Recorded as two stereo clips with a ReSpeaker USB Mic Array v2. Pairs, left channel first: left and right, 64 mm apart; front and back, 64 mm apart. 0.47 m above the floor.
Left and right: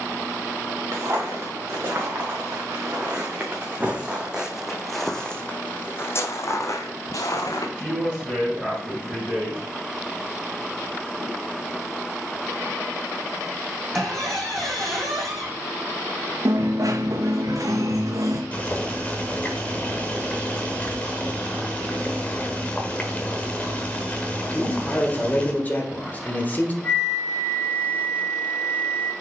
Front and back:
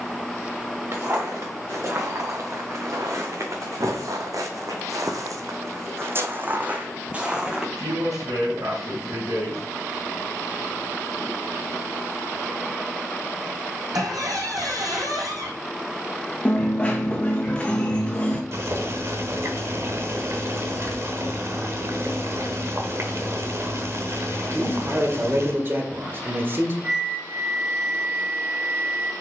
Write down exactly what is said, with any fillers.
Feeling good after three days. These pilots are ready for jackpots, and it seems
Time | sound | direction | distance
0.9 | footsteps | 135° right | 4 m
7.8 | a woman speaking | 175° right | 3 m
13.9 | a squeak | straight behind | 4 m
16.4 | a dropped coin | 75° right | 1.4 m
18.5 | boiling | 155° left | 1.2 m
24.5 | a man speaking | 145° left | 1.5 m
26.8 | a flute | 140° left | 1.6 m